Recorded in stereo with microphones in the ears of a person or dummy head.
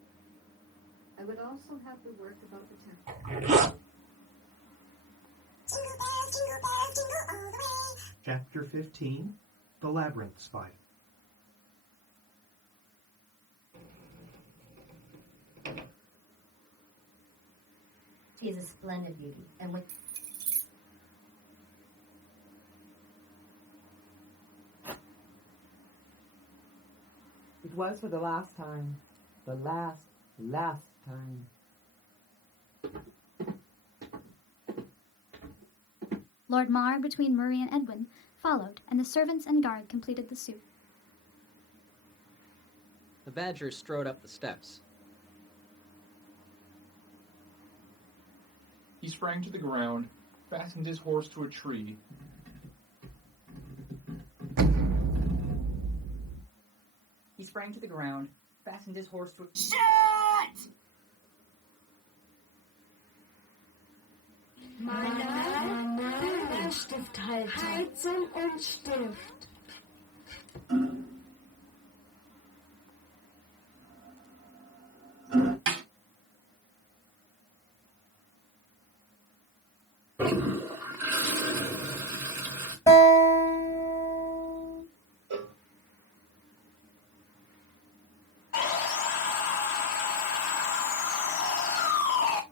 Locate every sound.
1.2 s a woman speaking: 70° right (ahead or behind), 1.8 m
3.1 s a zipper: 40° right (ahead or behind), 1.4 m
5.7 s singing: 15° left (ahead or behind), 1.9 m
8.2 s a man speaking: 80° right, 3.5 m
13.7 s a sliding door: 40° right (ahead or behind), 1.4 m
18.4 s a woman speaking: 50° right (ahead or behind), 3.5 m
19.9 s keys jangling: 75° right (ahead or behind), 1.3 m
24.8 s a whoosh: 10° right (ahead or behind), 1.2 m
27.6 s a woman speaking: 5° right (ahead or behind), 0.9 m
32.8 s footsteps: 45° right (ahead or behind), 2 m
36.5 s a woman speaking: 70° left (ahead or behind), 0.6 m
43.3 s a man speaking: centre (ahead or behind), 0.6 m
49.0 s a man speaking: 20° right (ahead or behind), 1.5 m
52.1 s cutlery clinking: 65° right (ahead or behind), 3 m
54.6 s an explosion: 65° right (ahead or behind), 0.8 m
57.4 s a man speaking: 15° right (ahead or behind), 1.4 m
59.5 s a shout: 80° right, 1.4 m
64.6 s a cupboard door: 45° left (ahead or behind), 1.2 m
70.7 s hammering: 70° right (ahead or behind), 3 m
75.7 s a snare drum: 70° right (ahead or behind), 2 m
80.2 s a toilet flushing: 15° right (ahead or behind), 1.1 m
82.9 s a guitar: 20° left (ahead or behind), 1.9 m
85.3 s a cowbell: 60° right (ahead or behind), 1.1 m
88.5 s sawing: 45° left (ahead or behind), 1.1 m